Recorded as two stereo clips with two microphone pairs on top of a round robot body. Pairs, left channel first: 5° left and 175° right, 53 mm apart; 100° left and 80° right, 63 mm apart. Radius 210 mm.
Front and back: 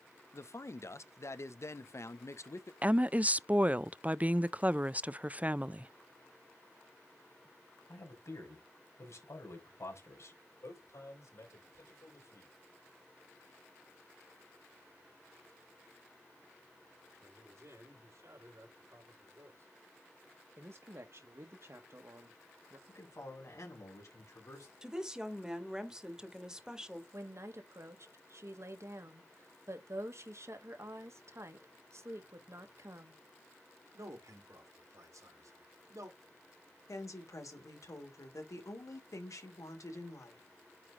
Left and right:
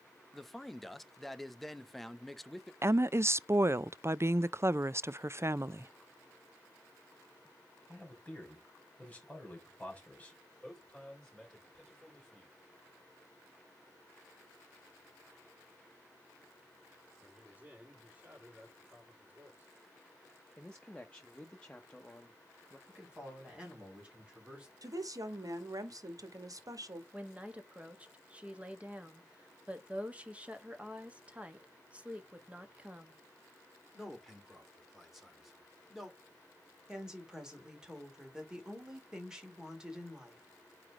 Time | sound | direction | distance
0.3 | a man speaking | 15° left | 0.9 m
2.8 | a woman speaking | 115° right | 0.6 m
7.9 | a man speaking | 30° left | 4 m
10.6 | a man speaking | 20° left | 4.5 m
17.2 | a man speaking | 150° right | 4 m
20.6 | a man speaking | 165° left | 1.2 m
22.9 | a man speaking | 10° right | 3.5 m
24.8 | a woman speaking | 100° right | 1.9 m
27.1 | a woman speaking | 150° right | 1.7 m
33.9 | a man speaking | 170° right | 3 m
36.9 | a woman speaking | straight ahead | 2.5 m